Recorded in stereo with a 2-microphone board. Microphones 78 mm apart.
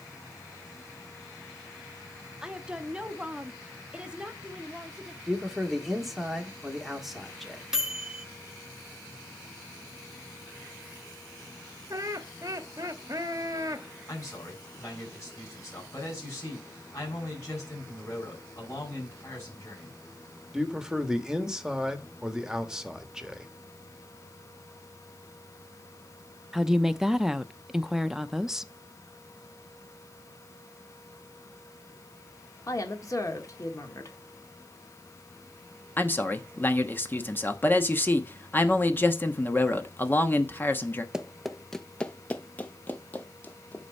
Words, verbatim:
I have done no wrong. It is not doing wrong to the... Do you prefer the inside or the outside, Jay? I'm sorry, Lanyard excused himself, but as you see, I'm only just in from the railroad, a long and tiresome journey. Do you prefer the inside or the outside, Jay? How do you make that out? Inquired Athos. I am observed, he murmured. I'm sorry, Lanyard excused himself, but as you see, I'm only just in from the railroad, a long and tiresome journey.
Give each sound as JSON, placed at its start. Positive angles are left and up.
{"t": 2.4, "sound": "a woman speaking", "side_deg": -10, "distance_m": 1.1}
{"t": 5.3, "sound": "a man speaking", "side_deg": -5, "distance_m": 1.9}
{"t": 7.7, "sound": "a microwave", "side_deg": -5, "distance_m": 0.8}
{"t": 11.9, "sound": "laughter", "side_deg": -40, "distance_m": 1.1}
{"t": 14.1, "sound": "a man speaking", "side_deg": 40, "distance_m": 6.0}
{"t": 20.5, "sound": "a man speaking", "side_deg": -10, "distance_m": 1.2}
{"t": 26.5, "sound": "a woman speaking", "side_deg": -5, "distance_m": 0.5}
{"t": 32.7, "sound": "a woman speaking", "side_deg": 45, "distance_m": 1.6}
{"t": 36.0, "sound": "a man speaking", "side_deg": 25, "distance_m": 1.0}
{"t": 41.1, "sound": "running footsteps", "side_deg": -10, "distance_m": 0.7}